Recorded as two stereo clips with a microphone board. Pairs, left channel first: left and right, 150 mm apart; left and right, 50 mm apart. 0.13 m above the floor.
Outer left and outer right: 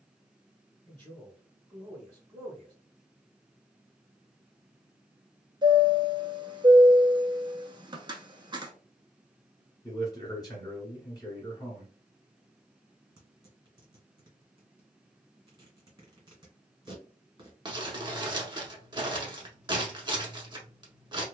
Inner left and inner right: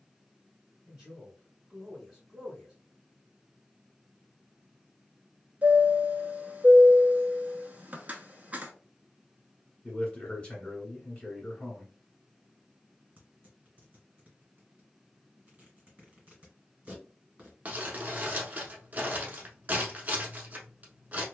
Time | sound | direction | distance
0.9 | a man speaking | centre (ahead or behind) | 1.9 m
5.6 | a chime | 30° right (ahead or behind) | 0.5 m
9.8 | a man speaking | 30° left (ahead or behind) | 1.5 m
13.2 | tearing paper | 30° right (ahead or behind) | 1.8 m
17.6 | crumpling | 30° right (ahead or behind) | 0.9 m